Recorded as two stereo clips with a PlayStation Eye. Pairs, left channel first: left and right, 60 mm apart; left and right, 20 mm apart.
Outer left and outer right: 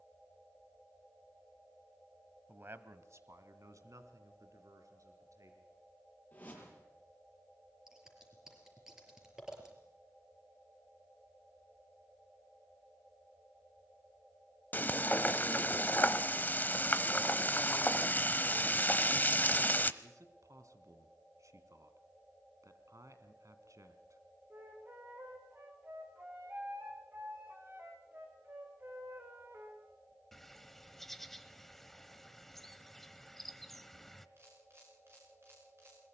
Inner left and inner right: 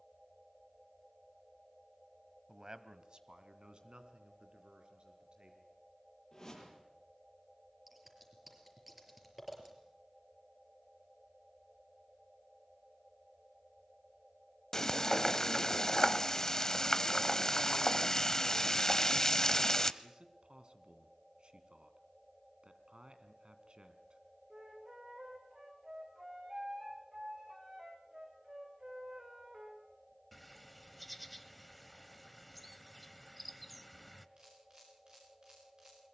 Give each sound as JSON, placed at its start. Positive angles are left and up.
{"t": 2.5, "sound": "a man speaking", "side_deg": -35, "distance_m": 1.3}
{"t": 6.3, "sound": "a whoosh", "side_deg": 25, "distance_m": 6.5}
{"t": 7.9, "sound": "scissors", "side_deg": -10, "distance_m": 5.0}
{"t": 14.7, "sound": "frying", "side_deg": 35, "distance_m": 0.8}
{"t": 20.0, "sound": "a man speaking", "side_deg": -70, "distance_m": 2.0}
{"t": 24.5, "sound": "a flute", "side_deg": -35, "distance_m": 4.5}
{"t": 30.3, "sound": "a bird", "side_deg": 5, "distance_m": 1.0}
{"t": 34.4, "sound": "a camera shutter", "side_deg": -45, "distance_m": 10.0}